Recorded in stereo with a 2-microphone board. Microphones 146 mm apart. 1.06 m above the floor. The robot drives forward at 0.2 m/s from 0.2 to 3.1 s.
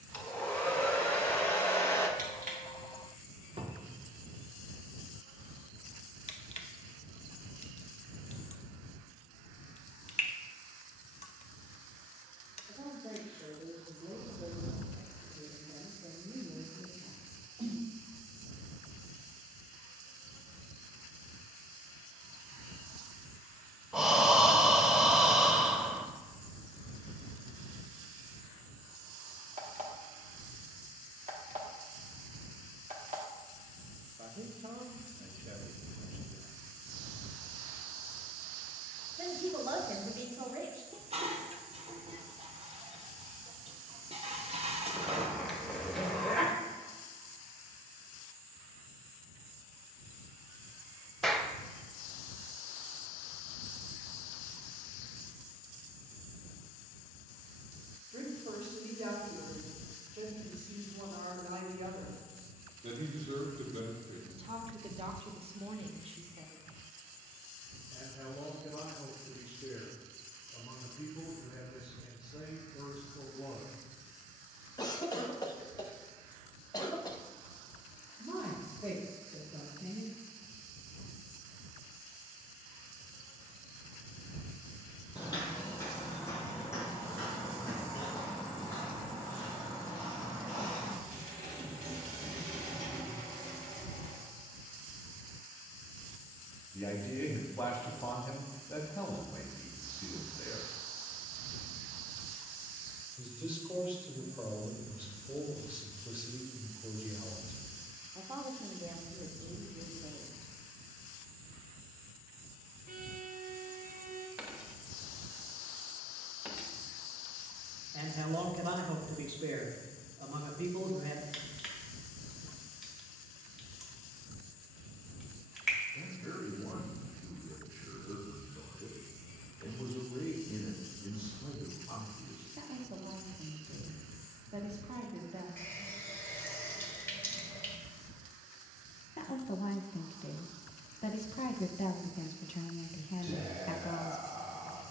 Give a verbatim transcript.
Then people loved him for being so rich. Bring first lead out the earth. Gently seize one arm and I the other. Then he deserved to benefit. I talked with the doctor this morning, she said. And how long can I hope to be spared among the people who have this insane thirst for blood? My faith, said D'Artagnan. The idea had flashed upon him that Helen might be concealed there. His discourse to the Parliament was full of simplicity and cordiality. My father came down here at eighty years of age. And how long can I hope to be spared among a people who have... That very one, Julia assured her, ignored it, and was arrayed in it in spite of obvious... That makes a lot of things, dear. But his pride is best. That was the wise thing to do. But his pride rebelled against returning empty-handed after all his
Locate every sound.
0.1 s a hair dryer: 10° left (ahead or behind), 1.0 m; by 2.1 s 20° left (ahead or behind), 0.6 m
2.2 s crushing: 70° right (ahead or behind), 1.2 m; by 2.6 s 65° right (ahead or behind), 1.2 m
3.6 s a cupboard door: 40° right (ahead or behind), 0.7 m
6.3 s crushing: 50° left (ahead or behind), 0.6 m
12.7 s a woman speaking: 35° right (ahead or behind), 2.5 m
17.6 s a snare drum: 75° right (ahead or behind), 2.5 m
23.9 s breathing: 5° right (ahead or behind), 0.5 m
29.6 s an alarm clock: 60° right (ahead or behind), 1.0 m
34.2 s a man speaking: 65° right (ahead or behind), 0.9 m
39.2 s a woman speaking: 25° right (ahead or behind), 2 m
40.9 s dishes clattering: 45° right (ahead or behind), 0.6 m
44.9 s a zipper: centre (ahead or behind), 1.1 m
51.2 s a clap: centre (ahead or behind), 0.5 m
58.1 s a woman speaking: 60° right (ahead or behind), 2 m
62.8 s a man speaking: 65° right (ahead or behind), 1.4 m
64.3 s a woman speaking: 45° right (ahead or behind), 0.8 m
67.9 s a man speaking: 30° left (ahead or behind), 2.5 m
74.8 s a cough: 25° left (ahead or behind), 0.9 m
78.2 s a woman speaking: 15° right (ahead or behind), 1.8 m
85.2 s footsteps: 25° left (ahead or behind), 1.3 m; by 90.9 s 15° left (ahead or behind), 6 m
91.0 s dishes clattering: 80° right, 2 m
96.7 s a man speaking: 20° left (ahead or behind), 0.9 m
103.2 s a man speaking: 10° right (ahead or behind), 2.0 m
108.2 s a woman speaking: 25° right (ahead or behind), 0.7 m
112.9 s a violin: 85° right, 0.5 m
114.4 s a dropped coin: 10° right (ahead or behind), 1.0 m
117.9 s a man speaking: 75° right (ahead or behind), 1.4 m
121.3 s crushing: centre (ahead or behind), 1.2 m
126.0 s a man speaking: 30° left (ahead or behind), 2.5 m
132.6 s a woman speaking: 50° right (ahead or behind), 1.0 m
135.6 s a running tap: 15° left (ahead or behind), 0.8 m
139.2 s a woman speaking: 55° left (ahead or behind), 0.5 m
143.2 s whispering: 30° right (ahead or behind), 1.0 m